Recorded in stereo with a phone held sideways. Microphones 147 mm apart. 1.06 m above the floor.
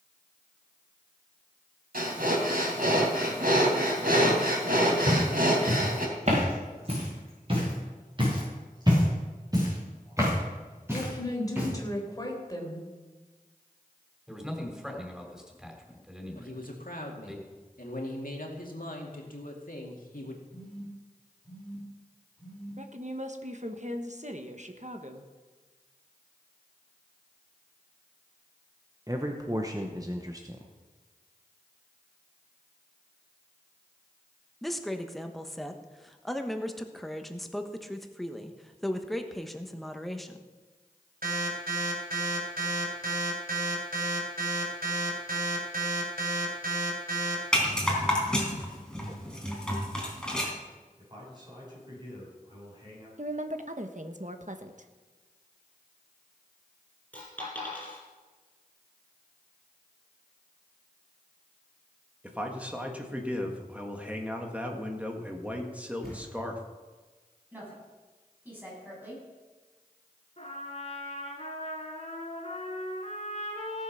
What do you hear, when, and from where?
1.9 s breathing: 80° right, 3 m
5.1 s footsteps: 55° right (ahead or behind), 6 m; by 11.7 s 10° right (ahead or behind), 6.5 m
10.9 s a woman speaking: 25° left (ahead or behind), 3.5 m
14.3 s a man speaking: 5° right (ahead or behind), 3 m
16.4 s a man speaking: 70° left (ahead or behind), 2.5 m
20.5 s a phone buzzing: 10° left (ahead or behind), 5 m
22.8 s a woman speaking: 50° right (ahead or behind), 1.3 m
29.1 s a man speaking: 25° right (ahead or behind), 0.9 m
34.6 s a woman speaking: centre (ahead or behind), 1.1 m
41.2 s an alarm: 85° right, 4.5 m
47.5 s a rattle: 5° left (ahead or behind), 3.5 m
51.0 s a man speaking: 30° right (ahead or behind), 8 m
53.2 s a woman speaking: 55° right (ahead or behind), 1.0 m
57.1 s a dropped coin: 10° left (ahead or behind), 6.5 m
62.2 s a man speaking: 10° right (ahead or behind), 1.7 m
66.0 s a thud: centre (ahead or behind), 7 m
67.5 s a woman speaking: 10° right (ahead or behind), 7.5 m
70.4 s a trumpet: 45° left (ahead or behind), 2.5 m